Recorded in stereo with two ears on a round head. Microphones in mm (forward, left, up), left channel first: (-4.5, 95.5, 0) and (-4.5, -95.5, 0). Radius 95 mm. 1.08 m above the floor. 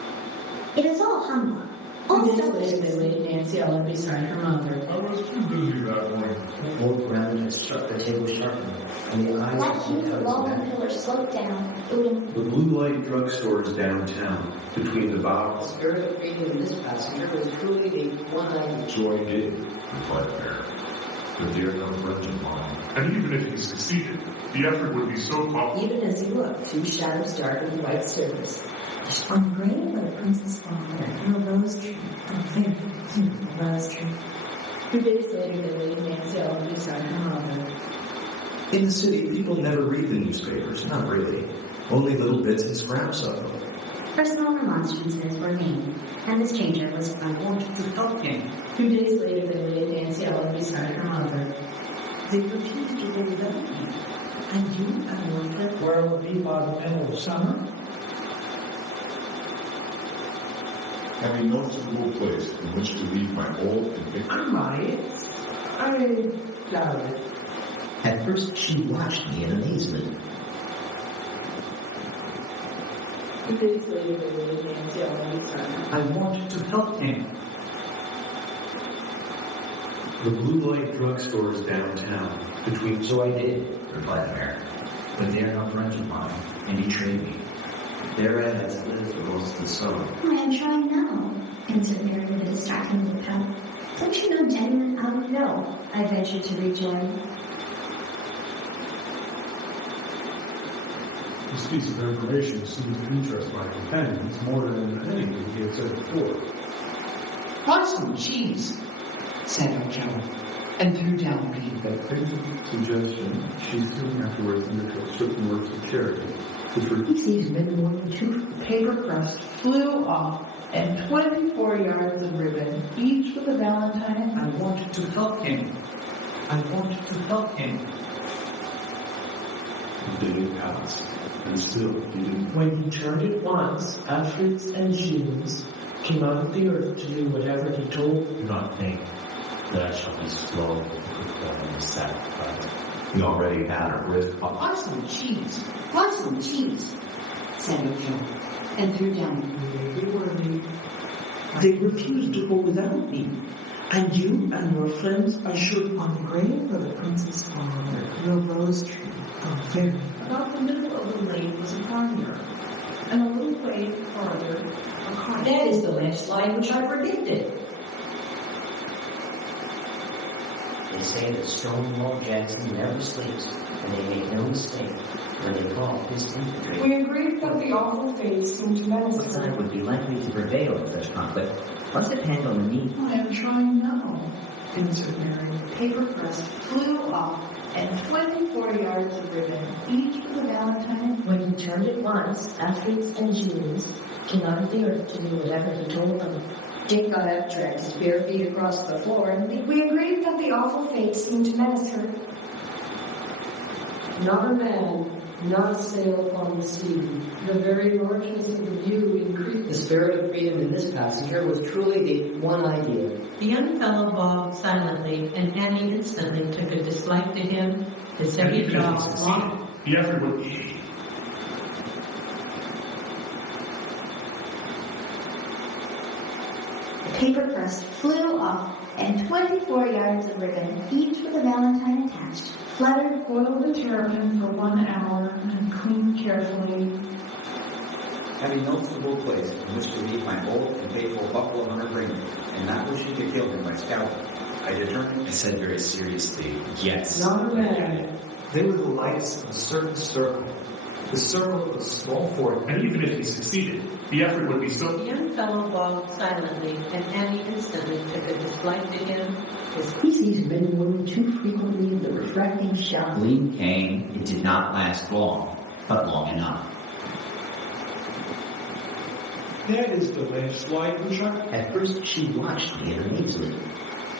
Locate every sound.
0.8 s a woman speaking: 50° right (ahead or behind), 0.9 m
2.1 s a woman speaking: 55° right (ahead or behind), 0.5 m
4.9 s a man speaking: 50° left (ahead or behind), 1.0 m
6.8 s a man speaking: 45° right (ahead or behind), 1.2 m
9.6 s a woman speaking: centre (ahead or behind), 1.0 m
12.3 s a man speaking: 10° right (ahead or behind), 1.4 m
15.6 s a man speaking: 60° left (ahead or behind), 1.3 m
18.9 s a man speaking: 65° left (ahead or behind), 0.7 m
22.9 s a man speaking: 5° right (ahead or behind), 1.1 m
25.7 s a woman speaking: 15° left (ahead or behind), 0.8 m
29.3 s a woman speaking: 15° left (ahead or behind), 0.6 m
34.9 s a woman speaking: 5° right (ahead or behind), 0.9 m
38.7 s a man speaking: 15° left (ahead or behind), 0.7 m
44.2 s a woman speaking: 50° right (ahead or behind), 0.7 m
47.2 s a man speaking: 45° right (ahead or behind), 0.6 m
48.8 s a woman speaking: 15° left (ahead or behind), 1.5 m
52.2 s a woman speaking: 45° right (ahead or behind), 0.6 m
55.8 s a man speaking: 30° left (ahead or behind), 0.7 m
61.2 s a man speaking: 25° right (ahead or behind), 0.8 m
64.3 s a woman speaking: 10° left (ahead or behind), 1.5 m
68.0 s a man speaking: 55° left (ahead or behind), 1.1 m
73.5 s a woman speaking: 10° left (ahead or behind), 0.7 m
75.9 s a man speaking: 5° left (ahead or behind), 0.8 m
80.2 s a man speaking: 40° right (ahead or behind), 1.1 m
83.0 s a man speaking: 55° right (ahead or behind), 0.8 m
88.2 s a man speaking: 45° left (ahead or behind), 0.8 m
90.2 s a woman speaking: 40° right (ahead or behind), 1.3 m
95.3 s a woman speaking: 15° right (ahead or behind), 1.3 m
101.5 s a man speaking: 20° left (ahead or behind), 0.7 m
107.7 s a woman speaking: centre (ahead or behind), 1.2 m
111.8 s a man speaking: 50° right (ahead or behind), 1.2 m
117.1 s a man speaking: 35° left (ahead or behind), 0.6 m
118.5 s a woman speaking: 10° left (ahead or behind), 0.6 m
124.3 s a man speaking: 45° left (ahead or behind), 0.7 m
126.5 s a man speaking: 5° left (ahead or behind), 1.5 m
130.1 s a man speaking: 60° right (ahead or behind), 0.6 m
132.5 s a woman speaking: 15° right (ahead or behind), 0.7 m
138.4 s a man speaking: 5° right (ahead or behind), 1.5 m
143.1 s a man speaking: 60° left (ahead or behind), 1.1 m
144.6 s a woman speaking: 55° left (ahead or behind), 1.0 m
145.9 s a woman speaking: 20° right (ahead or behind), 0.8 m
149.5 s a woman speaking: centre (ahead or behind), 0.8 m
151.6 s a woman speaking: 35° left (ahead or behind), 0.5 m
156.0 s a woman speaking: 50° right (ahead or behind), 1.5 m
160.2 s a woman speaking: 60° left (ahead or behind), 1.0 m
165.4 s a man speaking: 85° left, 1.2 m
170.9 s a man speaking: 25° right (ahead or behind), 0.7 m
176.8 s a woman speaking: 10° left (ahead or behind), 1.4 m
179.1 s a man speaking: 10° right (ahead or behind), 1.4 m
183.0 s a woman speaking: 75° left (ahead or behind), 0.9 m
185.6 s a woman speaking: 50° right (ahead or behind), 1.2 m
191.2 s a woman speaking: 20° right (ahead or behind), 1.3 m
196.9 s a woman speaking: 65° left (ahead or behind), 0.6 m
199.7 s a woman speaking: 60° right (ahead or behind), 0.6 m
204.2 s a woman speaking: 55° right (ahead or behind), 1.2 m
209.7 s a man speaking: 30° right (ahead or behind), 0.8 m
213.4 s a woman speaking: 60° right (ahead or behind), 0.8 m
218.4 s a man speaking: 60° left (ahead or behind), 1.1 m
220.4 s whispering: 10° left (ahead or behind), 1.4 m
227.1 s a woman speaking: 20° left (ahead or behind), 0.5 m
233.3 s a woman speaking: 75° left (ahead or behind), 1.2 m
238.4 s a man speaking: 15° right (ahead or behind), 0.9 m
245.2 s a man speaking: 55° right (ahead or behind), 0.5 m
247.1 s a woman speaking: centre (ahead or behind), 1.4 m
248.5 s a man speaking: 15° left (ahead or behind), 1.6 m
252.7 s a man speaking: 15° left (ahead or behind), 1.6 m
255.0 s a woman speaking: 45° left (ahead or behind), 0.8 m
260.0 s a man speaking: 45° right (ahead or behind), 1.4 m
263.1 s a man speaking: 50° left (ahead or behind), 1.1 m
269.7 s a man speaking: 35° left (ahead or behind), 0.5 m
271.5 s a man speaking: 5° right (ahead or behind), 0.6 m